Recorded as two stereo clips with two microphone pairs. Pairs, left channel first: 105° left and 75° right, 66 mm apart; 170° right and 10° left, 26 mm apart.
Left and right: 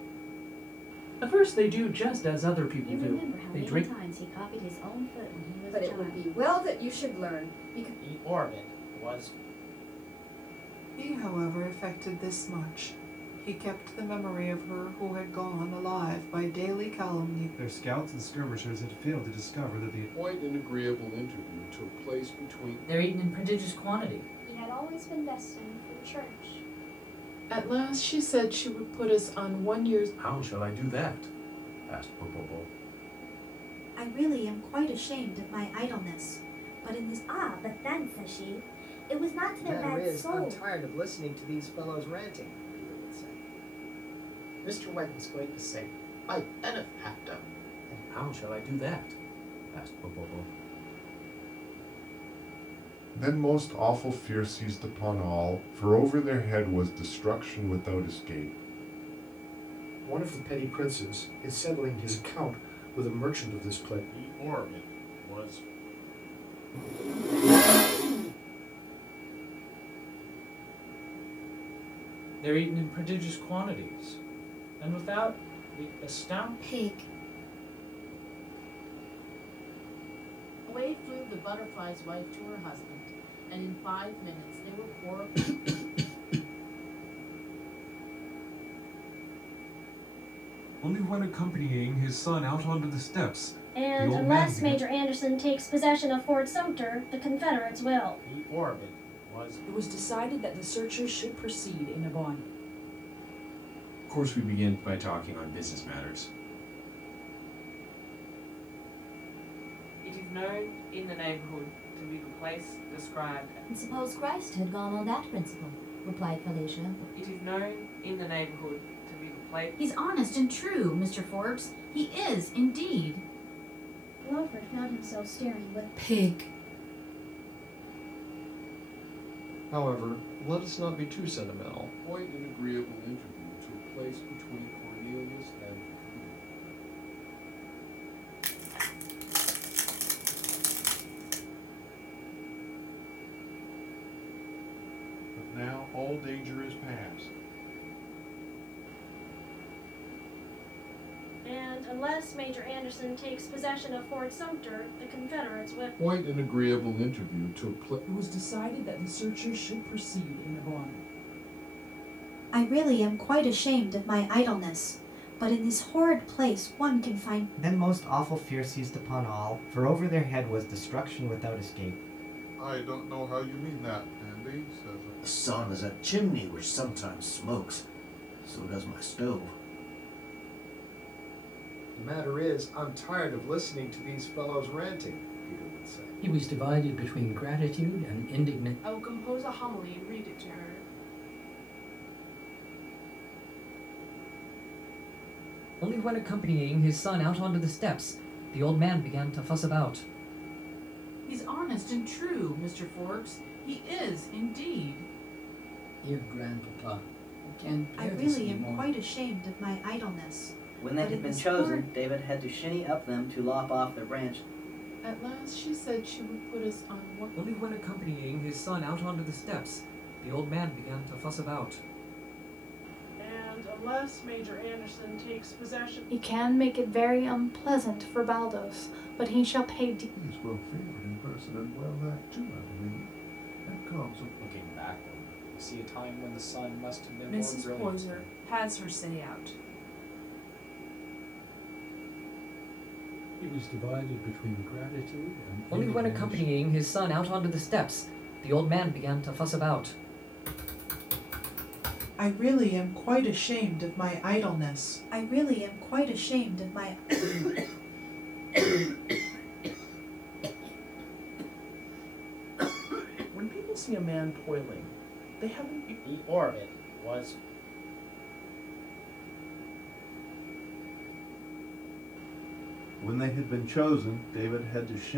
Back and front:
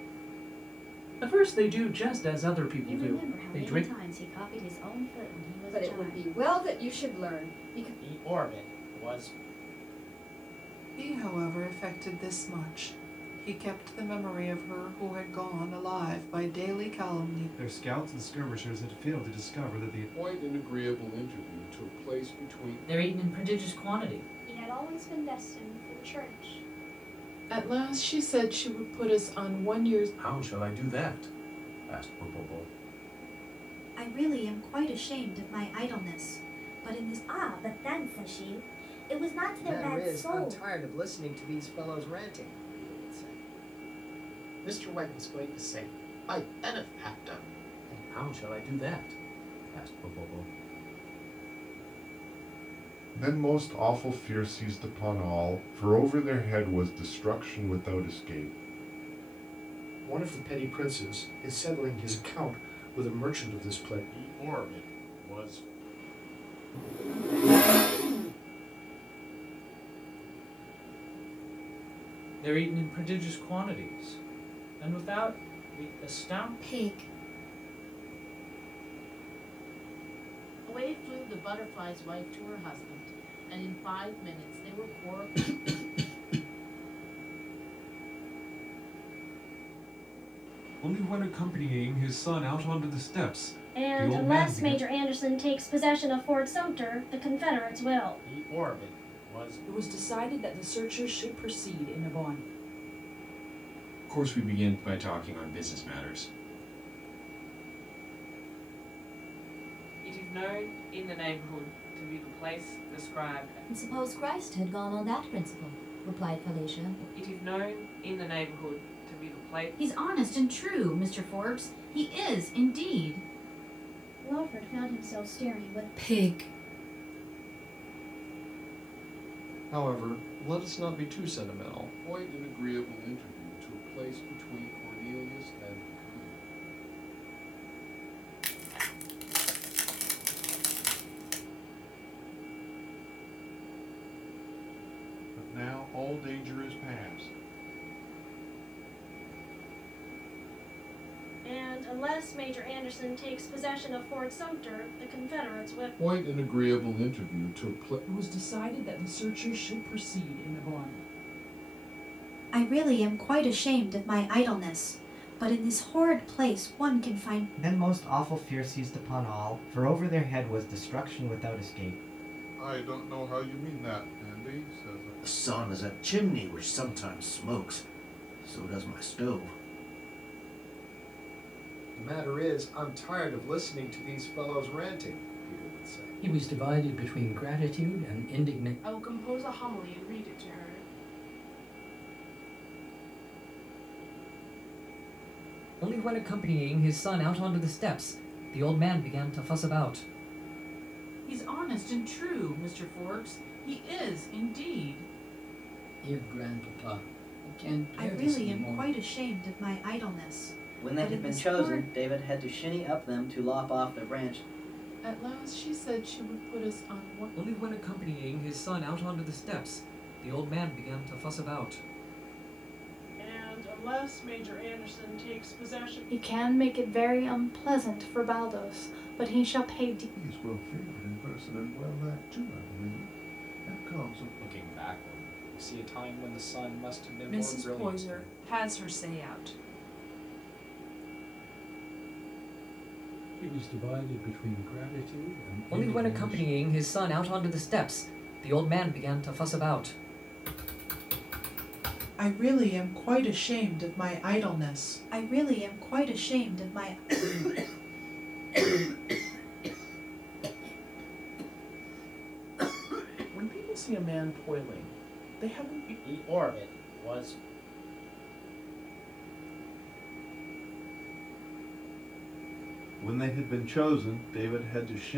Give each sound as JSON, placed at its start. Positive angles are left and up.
{"t": 1.2, "sound": "a woman speaking", "azimuth_deg": 30, "distance_m": 1.3}
{"t": 2.8, "sound": "a woman speaking", "azimuth_deg": 115, "distance_m": 1.4}
{"t": 5.7, "sound": "a woman speaking", "azimuth_deg": 140, "distance_m": 2.0}
{"t": 8.0, "sound": "a man speaking", "azimuth_deg": -110, "distance_m": 1.0}
{"t": 11.0, "sound": "a woman speaking", "azimuth_deg": 85, "distance_m": 1.2}
{"t": 17.6, "sound": "a man speaking", "azimuth_deg": 110, "distance_m": 2.0}
{"t": 20.1, "sound": "a man speaking", "azimuth_deg": -145, "distance_m": 1.1}
{"t": 22.9, "sound": "a man speaking", "azimuth_deg": 140, "distance_m": 2.5}
{"t": 24.5, "sound": "a woman speaking", "azimuth_deg": 135, "distance_m": 2.5}
{"t": 27.5, "sound": "a woman speaking", "azimuth_deg": 40, "distance_m": 1.1}
{"t": 30.2, "sound": "a man speaking", "azimuth_deg": 160, "distance_m": 1.1}
{"t": 34.0, "sound": "a woman speaking", "azimuth_deg": -115, "distance_m": 1.4}
{"t": 37.3, "sound": "a woman speaking", "azimuth_deg": 150, "distance_m": 1.1}
{"t": 39.6, "sound": "a man speaking", "azimuth_deg": 80, "distance_m": 1.0}
{"t": 44.6, "sound": "a man speaking", "azimuth_deg": 60, "distance_m": 1.3}
{"t": 48.1, "sound": "a man speaking", "azimuth_deg": 15, "distance_m": 0.8}
{"t": 53.1, "sound": "a man speaking", "azimuth_deg": 10, "distance_m": 1.2}
{"t": 60.1, "sound": "a man speaking", "azimuth_deg": 70, "distance_m": 1.3}
{"t": 64.1, "sound": "a man speaking", "azimuth_deg": 60, "distance_m": 1.7}
{"t": 66.7, "sound": "a zipper", "azimuth_deg": -160, "distance_m": 0.8}
{"t": 72.4, "sound": "a man speaking", "azimuth_deg": 180, "distance_m": 1.5}
{"t": 76.6, "sound": "a woman speaking", "azimuth_deg": 155, "distance_m": 0.9}
{"t": 80.7, "sound": "a woman speaking", "azimuth_deg": 150, "distance_m": 2.0}
{"t": 85.3, "sound": "a cough", "azimuth_deg": 170, "distance_m": 0.9}
{"t": 90.8, "sound": "a man speaking", "azimuth_deg": 125, "distance_m": 2.5}
{"t": 93.8, "sound": "a woman speaking", "azimuth_deg": 25, "distance_m": 1.6}
{"t": 98.2, "sound": "a man speaking", "azimuth_deg": 120, "distance_m": 2.0}
{"t": 99.7, "sound": "a woman speaking", "azimuth_deg": 20, "distance_m": 1.0}
{"t": 104.1, "sound": "a man speaking", "azimuth_deg": 85, "distance_m": 1.9}
{"t": 110.0, "sound": "a woman speaking", "azimuth_deg": 150, "distance_m": 1.4}
{"t": 113.7, "sound": "a woman speaking", "azimuth_deg": -100, "distance_m": 1.2}
{"t": 117.2, "sound": "a woman speaking", "azimuth_deg": 135, "distance_m": 1.7}
{"t": 119.8, "sound": "a woman speaking", "azimuth_deg": 40, "distance_m": 1.6}
{"t": 124.2, "sound": "a woman speaking", "azimuth_deg": 115, "distance_m": 1.2}
{"t": 126.0, "sound": "a woman speaking", "azimuth_deg": -105, "distance_m": 1.1}
{"t": 129.7, "sound": "a man speaking", "azimuth_deg": 70, "distance_m": 1.0}
{"t": 132.0, "sound": "a man speaking", "azimuth_deg": 105, "distance_m": 1.3}
{"t": 138.4, "sound": "a crack", "azimuth_deg": -85, "distance_m": 0.8}
{"t": 145.4, "sound": "a man speaking", "azimuth_deg": 20, "distance_m": 1.7}
{"t": 151.4, "sound": "a woman speaking", "azimuth_deg": 155, "distance_m": 1.2}
{"t": 156.0, "sound": "a man speaking", "azimuth_deg": -95, "distance_m": 1.2}
{"t": 158.1, "sound": "a woman speaking", "azimuth_deg": 115, "distance_m": 1.7}
{"t": 162.5, "sound": "a woman speaking", "azimuth_deg": 95, "distance_m": 1.9}
{"t": 167.6, "sound": "a man speaking", "azimuth_deg": 15, "distance_m": 1.7}
{"t": 172.6, "sound": "a man speaking", "azimuth_deg": -145, "distance_m": 1.2}
{"t": 175.2, "sound": "a man speaking", "azimuth_deg": 145, "distance_m": 1.6}
{"t": 182.0, "sound": "a man speaking", "azimuth_deg": 145, "distance_m": 1.4}
{"t": 186.2, "sound": "a man speaking", "azimuth_deg": -20, "distance_m": 1.0}
{"t": 188.8, "sound": "a woman speaking", "azimuth_deg": 160, "distance_m": 1.3}
{"t": 195.8, "sound": "a man speaking", "azimuth_deg": -30, "distance_m": 0.9}
{"t": 201.3, "sound": "a woman speaking", "azimuth_deg": 110, "distance_m": 1.2}
{"t": 206.0, "sound": "a man speaking", "azimuth_deg": 105, "distance_m": 1.4}
{"t": 208.0, "sound": "a woman speaking", "azimuth_deg": -15, "distance_m": 1.4}
{"t": 210.8, "sound": "a man speaking", "azimuth_deg": 160, "distance_m": 1.2}
{"t": 215.0, "sound": "a woman speaking", "azimuth_deg": 140, "distance_m": 1.1}
{"t": 217.4, "sound": "a man speaking", "azimuth_deg": -105, "distance_m": 1.1}
{"t": 223.2, "sound": "a woman speaking", "azimuth_deg": 120, "distance_m": 2.0}
{"t": 226.1, "sound": "a woman speaking", "azimuth_deg": 15, "distance_m": 0.9}
{"t": 230.2, "sound": "a man speaking", "azimuth_deg": 85, "distance_m": 1.0}
{"t": 234.4, "sound": "a man speaking", "azimuth_deg": 95, "distance_m": 1.4}
{"t": 237.3, "sound": "a woman speaking", "azimuth_deg": 115, "distance_m": 1.0}
{"t": 243.4, "sound": "a man speaking", "azimuth_deg": -10, "distance_m": 1.6}
{"t": 245.7, "sound": "a man speaking", "azimuth_deg": -125, "distance_m": 1.0}
{"t": 250.5, "sound": "typing on a keyboard", "azimuth_deg": 155, "distance_m": 1.4}
{"t": 252.2, "sound": "a woman speaking", "azimuth_deg": 80, "distance_m": 1.0}
{"t": 255.1, "sound": "a woman speaking", "azimuth_deg": 140, "distance_m": 1.3}
{"t": 257.1, "sound": "a cough", "azimuth_deg": -100, "distance_m": 1.0}
{"t": 263.3, "sound": "a woman speaking", "azimuth_deg": -125, "distance_m": 0.9}
{"t": 266.0, "sound": "a man speaking", "azimuth_deg": 40, "distance_m": 1.3}
{"t": 273.0, "sound": "a man speaking", "azimuth_deg": 130, "distance_m": 2.0}